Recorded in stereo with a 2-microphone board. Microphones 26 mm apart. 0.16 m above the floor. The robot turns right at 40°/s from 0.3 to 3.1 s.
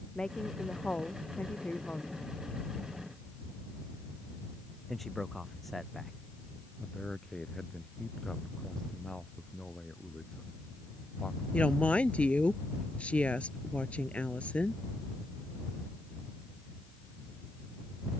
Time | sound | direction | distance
0.1 | a woman speaking | 35° left | ?
4.9 | a man speaking | 5° left (ahead or behind) | ?
6.8 | a man speaking | 20° left (ahead or behind) | ?
11.5 | a woman speaking | 60° left (ahead or behind) | ?